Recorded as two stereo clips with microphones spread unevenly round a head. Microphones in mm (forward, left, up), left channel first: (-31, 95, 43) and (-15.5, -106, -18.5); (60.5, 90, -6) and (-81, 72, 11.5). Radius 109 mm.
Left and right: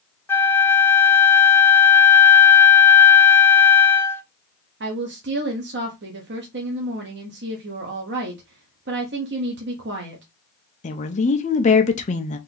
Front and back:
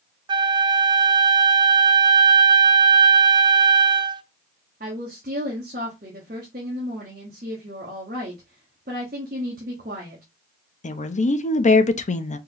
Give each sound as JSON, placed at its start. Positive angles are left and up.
{"t": 0.3, "sound": "a flute", "azimuth_deg": 150, "distance_m": 0.5}
{"t": 4.8, "sound": "a woman speaking", "azimuth_deg": -120, "distance_m": 1.0}
{"t": 10.8, "sound": "a woman speaking", "azimuth_deg": 45, "distance_m": 0.8}